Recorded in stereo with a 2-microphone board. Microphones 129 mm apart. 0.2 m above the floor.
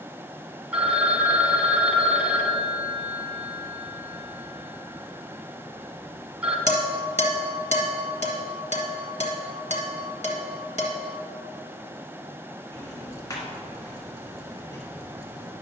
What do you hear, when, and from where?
0.7 s a phone ringing: 10° right (ahead or behind), 1.1 m
6.7 s dishes clattering: 65° left (ahead or behind), 1.5 m
12.7 s ticking: 25° left (ahead or behind), 2 m